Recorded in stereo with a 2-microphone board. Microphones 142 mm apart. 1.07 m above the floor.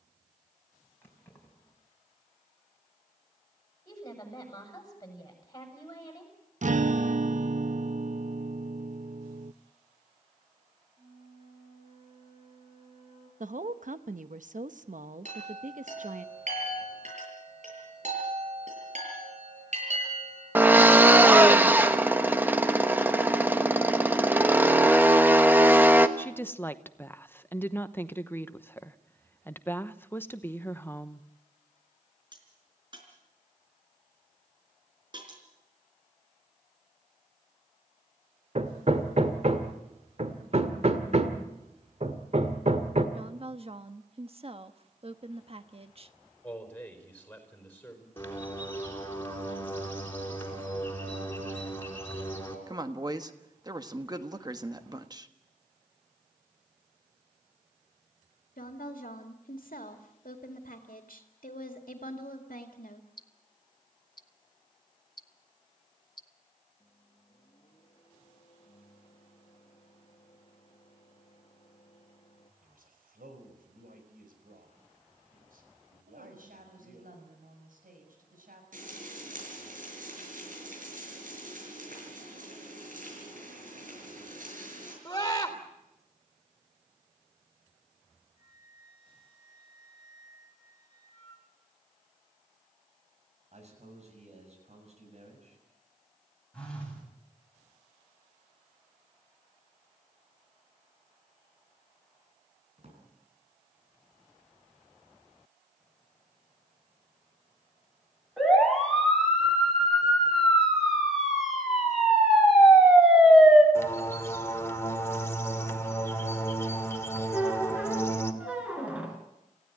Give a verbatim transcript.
You've never met my husband yet, have you, Annie? The whole company were so small that the biggest giant... She disliked Bath and did not think it agreed with her, and Bath was to be her home. Jean Valjean himself opened the package. All day he slept in the servant. Come on, boys. There were some good lookers in that bunch. Jean Valjean himself opened the package. It was a bundle of banknotes. There was a flow of new ideas brought. There were the shadows of London on the stage to the shadows. I suppose he has promised you marriage?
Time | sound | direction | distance
1.0 | keys jangling | 15° left (ahead or behind) | 5 m
3.9 | a woman speaking | 25° left (ahead or behind) | 7.5 m
6.6 | a guitar | 60° right (ahead or behind) | 0.6 m
11.0 | a flute | 30° right (ahead or behind) | 9 m
13.4 | a woman speaking | 65° right (ahead or behind) | 0.9 m
15.2 | a chime | 55° right (ahead or behind) | 7.5 m
20.6 | a drill | 15° right (ahead or behind) | 1.2 m
26.2 | a woman speaking | 15° left (ahead or behind) | 0.9 m
32.3 | a crack | 35° right (ahead or behind) | 4.5 m
38.5 | hammering | 50° right (ahead or behind) | 1.8 m
43.1 | a woman speaking | 45° right (ahead or behind) | 1.2 m
46.4 | a man speaking | 10° left (ahead or behind) | 4.5 m
48.2 | a bird | 15° left (ahead or behind) | 4 m
52.7 | a woman speaking | 30° right (ahead or behind) | 1.4 m
58.6 | a woman speaking | 80° left | 2 m
63.2 | ticking | 30° left (ahead or behind) | 0.8 m
66.8 | a microwave | 40° left (ahead or behind) | 1.8 m
72.6 | a man speaking | 85° right | 5.5 m
76.1 | a woman speaking | 85° right | 6.5 m
78.7 | frying | 70° right (ahead or behind) | 7 m
85.0 | a scream | 25° left (ahead or behind) | 3.5 m
88.4 | a flute | 15° left (ahead or behind) | 6.5 m
93.5 | a man speaking | 50° right (ahead or behind) | 7 m
96.5 | a phone buzzing | 10° left (ahead or behind) | 8 m
102.8 | a drawer | 50° right (ahead or behind) | 7.5 m
108.4 | a siren | 5° left (ahead or behind) | 9 m
113.8 | a bird | 20° left (ahead or behind) | 1.8 m
117.3 | a squeak | 10° right (ahead or behind) | 3.5 m